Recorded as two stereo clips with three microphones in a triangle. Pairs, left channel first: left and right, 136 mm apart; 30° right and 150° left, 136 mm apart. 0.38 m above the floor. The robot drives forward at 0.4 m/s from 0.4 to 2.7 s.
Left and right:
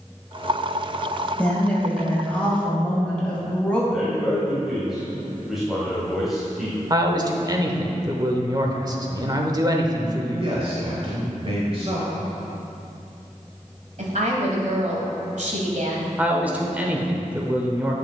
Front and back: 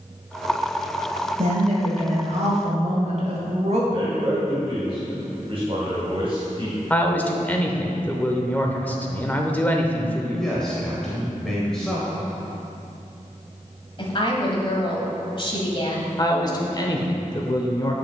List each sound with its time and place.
1.4 s a woman speaking: 170° left, 1.9 m
3.9 s a man speaking: 175° right, 2 m
6.9 s a man speaking: 95° right, 0.8 m
10.3 s a man speaking: 115° right, 1.5 m
14.0 s a woman speaking: 75° right, 1.8 m
16.2 s a man speaking: 20° right, 1.0 m